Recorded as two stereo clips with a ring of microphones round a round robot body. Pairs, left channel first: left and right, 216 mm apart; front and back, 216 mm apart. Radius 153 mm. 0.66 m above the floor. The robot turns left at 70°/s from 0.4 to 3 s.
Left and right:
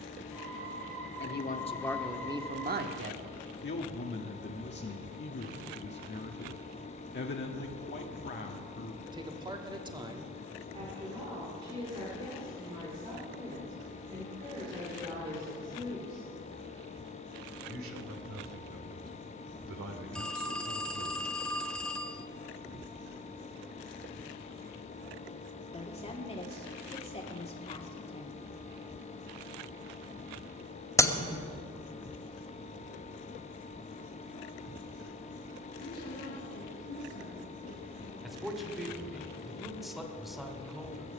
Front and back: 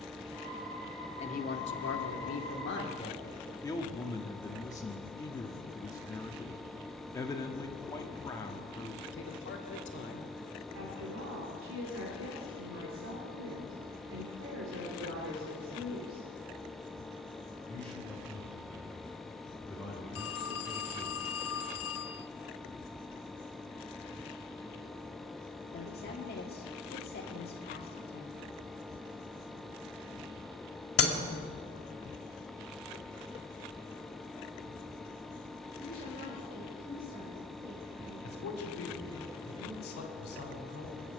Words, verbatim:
And he wanted to bargain with me for mine. The old woman had been listening eagerly to this narrative, evidently quite proud of her. Take a part at a time. After all, she is our guest in my self-image and cares where the audience moves. You should let know that I will thirty-seven minutes, six seconds past ten. As fortune favored me, the woman slept beside me home.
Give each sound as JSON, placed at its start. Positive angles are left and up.
{"t": 1.2, "sound": "a man speaking", "azimuth_deg": 60, "distance_m": 1.4}
{"t": 3.6, "sound": "a man speaking", "azimuth_deg": 70, "distance_m": 1.3}
{"t": 9.1, "sound": "a man speaking", "azimuth_deg": -25, "distance_m": 1.6}
{"t": 10.7, "sound": "a woman speaking", "azimuth_deg": -160, "distance_m": 2.5}
{"t": 17.7, "sound": "a man speaking", "azimuth_deg": -85, "distance_m": 2.0}
{"t": 20.1, "sound": "a phone ringing", "azimuth_deg": 5, "distance_m": 1.4}
{"t": 25.7, "sound": "a woman speaking", "azimuth_deg": 35, "distance_m": 1.6}
{"t": 31.0, "sound": "breaking glass", "azimuth_deg": 15, "distance_m": 1.8}
{"t": 35.8, "sound": "a woman speaking", "azimuth_deg": 135, "distance_m": 3.5}
{"t": 38.2, "sound": "a man speaking", "azimuth_deg": 0, "distance_m": 2.5}